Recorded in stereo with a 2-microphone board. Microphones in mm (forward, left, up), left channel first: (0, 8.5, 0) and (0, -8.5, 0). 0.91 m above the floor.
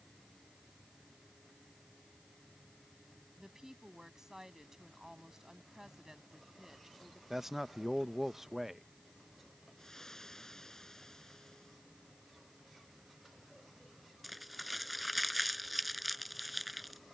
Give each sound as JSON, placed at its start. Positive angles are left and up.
{"t": 3.4, "sound": "a woman speaking", "side_deg": -30}
{"t": 7.3, "sound": "a man speaking", "side_deg": -25}
{"t": 9.8, "sound": "frying", "side_deg": 30}
{"t": 14.2, "sound": "crumpling", "side_deg": -5}